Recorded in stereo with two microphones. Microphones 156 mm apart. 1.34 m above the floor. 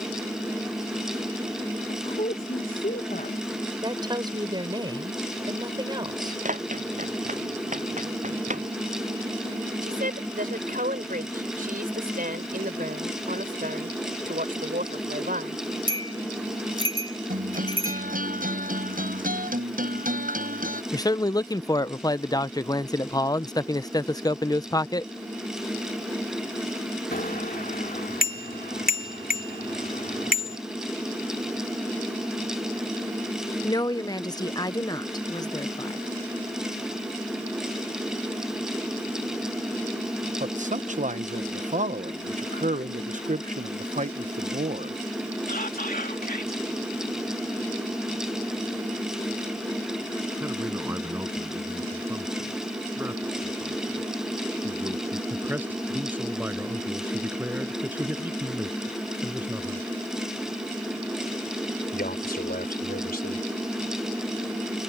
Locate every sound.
1.9 s a woman speaking: 65° left (ahead or behind)
3.8 s a woman speaking: 30° right (ahead or behind)
6.5 s running footsteps: 60° right (ahead or behind); by 8.7 s 55° right (ahead or behind)
9.8 s a woman speaking: 70° right (ahead or behind)
15.9 s a bell: 35° right (ahead or behind)
17.3 s a guitar: 70° right (ahead or behind)
20.9 s a man speaking: 25° left (ahead or behind)
27.1 s a bicycle bell: 75° left (ahead or behind)
33.6 s a woman speaking: 25° left (ahead or behind)
40.4 s a man speaking: 55° right (ahead or behind)
45.5 s whispering: 80° left
50.4 s a man speaking: 20° right (ahead or behind)
55.3 s a man speaking: 10° right (ahead or behind)
61.9 s a man speaking: 90° left